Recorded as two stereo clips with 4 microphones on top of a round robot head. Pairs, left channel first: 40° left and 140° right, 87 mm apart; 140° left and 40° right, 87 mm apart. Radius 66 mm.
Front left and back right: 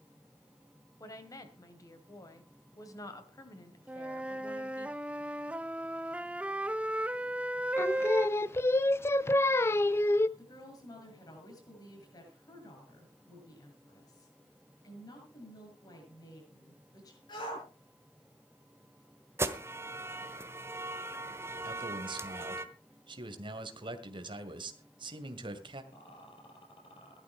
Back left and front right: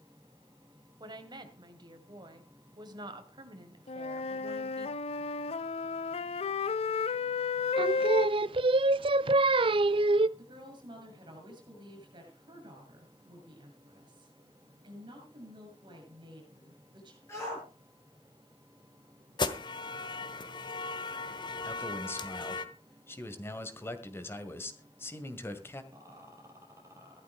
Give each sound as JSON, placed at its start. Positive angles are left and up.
{"t": 1.0, "sound": "a woman speaking", "azimuth_deg": -5, "distance_m": 3.0}
{"t": 3.9, "sound": "a flute", "azimuth_deg": 145, "distance_m": 0.6}
{"t": 7.8, "sound": "singing", "azimuth_deg": -20, "distance_m": 0.6}
{"t": 10.4, "sound": "a woman speaking", "azimuth_deg": -5, "distance_m": 7.0}
{"t": 17.3, "sound": "a shout", "azimuth_deg": 80, "distance_m": 9.0}
{"t": 19.4, "sound": "an alarm", "azimuth_deg": 165, "distance_m": 1.4}
{"t": 21.6, "sound": "a man speaking", "azimuth_deg": -160, "distance_m": 2.0}
{"t": 25.9, "sound": "a rattle", "azimuth_deg": 20, "distance_m": 5.0}